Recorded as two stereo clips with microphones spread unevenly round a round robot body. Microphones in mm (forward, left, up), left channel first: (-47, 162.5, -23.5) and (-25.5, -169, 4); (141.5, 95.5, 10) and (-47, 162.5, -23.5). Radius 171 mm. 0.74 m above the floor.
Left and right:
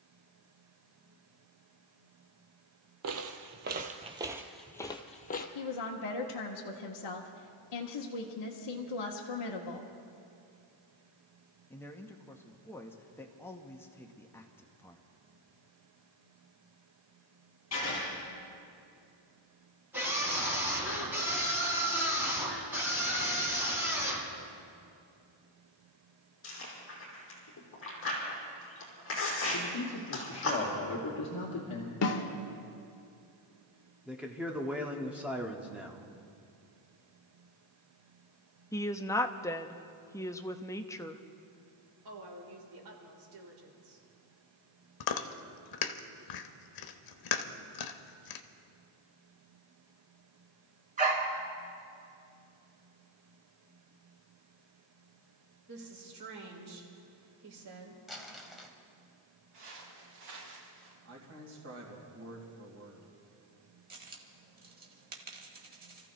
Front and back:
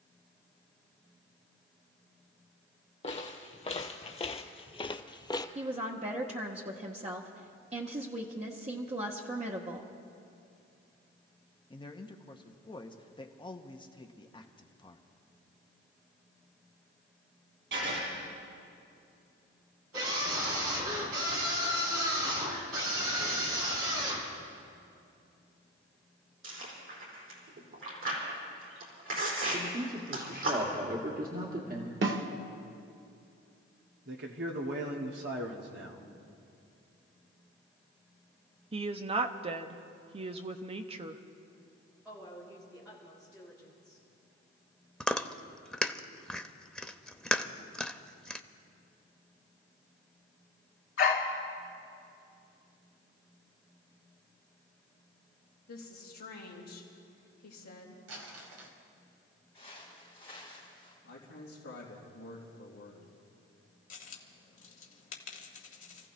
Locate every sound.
3.0 s footsteps: 65° right, 1.1 m; by 5.5 s 35° left, 1.0 m
5.5 s a woman speaking: 110° left, 1.2 m
11.7 s a man speaking: 35° left, 0.9 m
17.7 s writing: 140° left, 7.5 m
19.9 s a scream: 170° right, 6 m
26.4 s chewing: 145° left, 4.5 m
29.5 s a man speaking: 130° left, 2 m
32.0 s a snare drum: 140° left, 1.4 m
34.0 s a man speaking: 175° right, 1.6 m
38.7 s a woman speaking: 165° left, 0.6 m
42.0 s a woman speaking: 115° right, 3 m
45.0 s chewing: 65° left, 0.9 m
51.0 s a dog barking: 20° right, 2 m
55.7 s a woman speaking: 40° right, 3 m
58.1 s crumpling: 175° right, 1.8 m
59.5 s footsteps: 100° right, 6.5 m; by 60.9 s 110° right, 7.5 m
61.0 s a man speaking: 40° right, 3.5 m
63.9 s a dropped coin: 20° right, 1.5 m